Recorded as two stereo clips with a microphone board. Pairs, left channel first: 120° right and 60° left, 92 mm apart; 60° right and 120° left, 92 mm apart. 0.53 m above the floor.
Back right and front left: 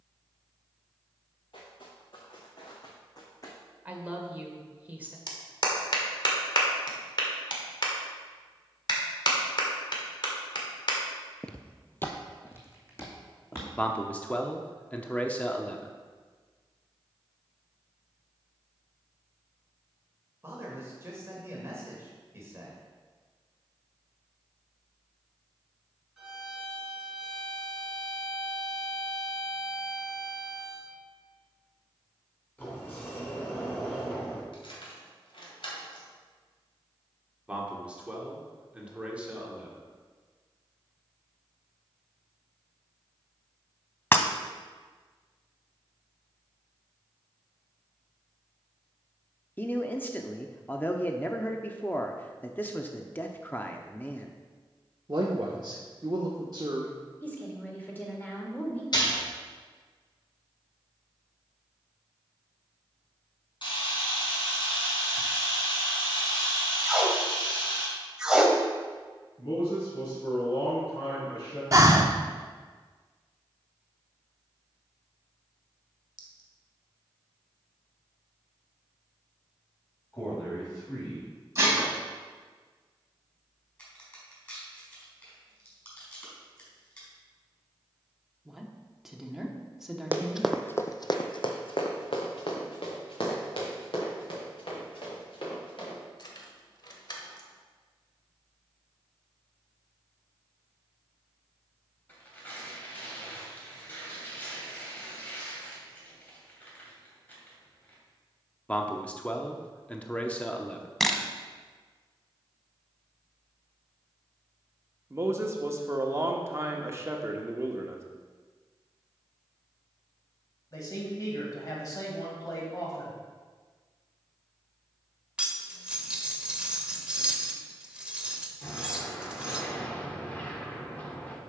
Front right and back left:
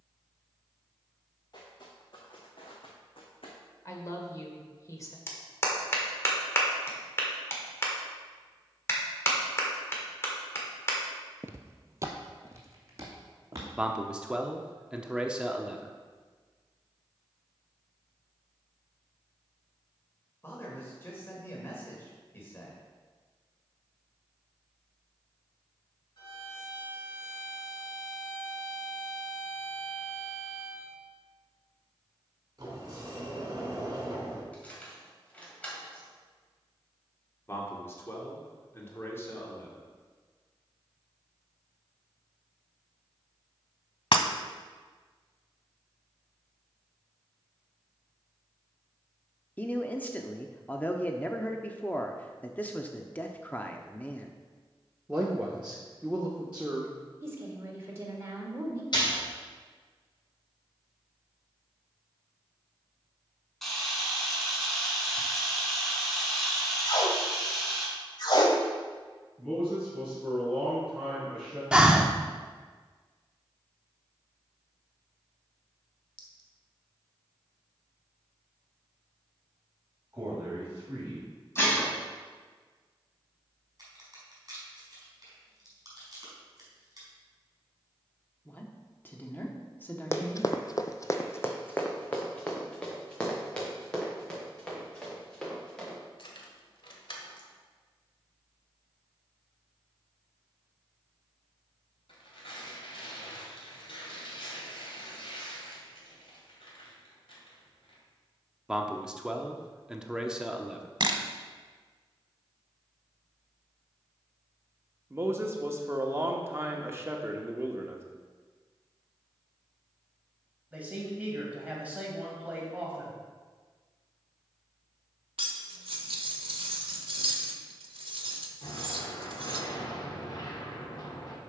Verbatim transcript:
I love you, he said. Vampa was twelve and Teresa eleven. Vampa was twelve and Teresa eleven. He knew instantly, although he had never heard it before, that this was the death cry of a man. Likewise, you will have observed. He's getting ready for dinner now, won't he? Moses was for a long time a shepherd. Corollary three. What? To dinner? Said D'Artagnan. Vampa was twelve and Teresa eleven. Moses was for a long time a shepherd in the wilderness. They seemed eager to have the same one played often.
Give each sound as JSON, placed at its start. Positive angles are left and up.
{"t": 1.5, "sound": "footsteps", "azimuth_deg": -100, "distance_m": 3.0}
{"t": 3.9, "sound": "a woman speaking", "azimuth_deg": -10, "distance_m": 1.6}
{"t": 5.3, "sound": "a clap", "azimuth_deg": -115, "distance_m": 1.6}
{"t": 11.4, "sound": "footsteps", "azimuth_deg": 165, "distance_m": 0.5}
{"t": 13.8, "sound": "a man speaking", "azimuth_deg": -175, "distance_m": 0.7}
{"t": 20.4, "sound": "a man speaking", "azimuth_deg": 0, "distance_m": 2.0}
{"t": 26.2, "sound": "a violin", "azimuth_deg": -25, "distance_m": 3.5}
{"t": 32.6, "sound": "a sliding door", "azimuth_deg": 170, "distance_m": 2.5}
{"t": 34.5, "sound": "keys jangling", "azimuth_deg": -135, "distance_m": 2.5}
{"t": 37.5, "sound": "a man speaking", "azimuth_deg": -10, "distance_m": 1.5}
{"t": 44.1, "sound": "breaking glass", "azimuth_deg": -60, "distance_m": 0.7}
{"t": 49.6, "sound": "a man speaking", "azimuth_deg": -95, "distance_m": 0.6}
{"t": 55.1, "sound": "a man speaking", "azimuth_deg": 50, "distance_m": 1.0}
{"t": 57.2, "sound": "a woman speaking", "azimuth_deg": 175, "distance_m": 1.9}
{"t": 58.9, "sound": "a splash", "azimuth_deg": -90, "distance_m": 3.0}
{"t": 63.6, "sound": "a camera shutter", "azimuth_deg": -145, "distance_m": 2.5}
{"t": 66.9, "sound": "tape being pulled", "azimuth_deg": -25, "distance_m": 1.2}
{"t": 69.4, "sound": "a man speaking", "azimuth_deg": -145, "distance_m": 4.0}
{"t": 71.7, "sound": "breathing", "azimuth_deg": 45, "distance_m": 0.7}
{"t": 76.2, "sound": "a clink", "azimuth_deg": -80, "distance_m": 1.5}
{"t": 80.1, "sound": "a man speaking", "azimuth_deg": -170, "distance_m": 3.5}
{"t": 81.5, "sound": "dishes clattering", "azimuth_deg": 0, "distance_m": 2.5}
{"t": 83.8, "sound": "a crack", "azimuth_deg": 170, "distance_m": 4.0}
{"t": 88.5, "sound": "a woman speaking", "azimuth_deg": -20, "distance_m": 1.1}
{"t": 90.1, "sound": "running footsteps", "azimuth_deg": -5, "distance_m": 0.9}
{"t": 96.2, "sound": "keys jangling", "azimuth_deg": -85, "distance_m": 1.3}
{"t": 102.1, "sound": "tearing paper", "azimuth_deg": -50, "distance_m": 2.5}
{"t": 108.7, "sound": "a man speaking", "azimuth_deg": -170, "distance_m": 0.7}
{"t": 111.0, "sound": "a camera shutter", "azimuth_deg": 155, "distance_m": 0.8}
{"t": 115.1, "sound": "a man speaking", "azimuth_deg": 85, "distance_m": 1.0}
{"t": 120.7, "sound": "a man speaking", "azimuth_deg": -165, "distance_m": 2.5}
{"t": 125.4, "sound": "cutlery clinking", "azimuth_deg": 135, "distance_m": 0.9}
{"t": 128.6, "sound": "an explosion", "azimuth_deg": -55, "distance_m": 1.4}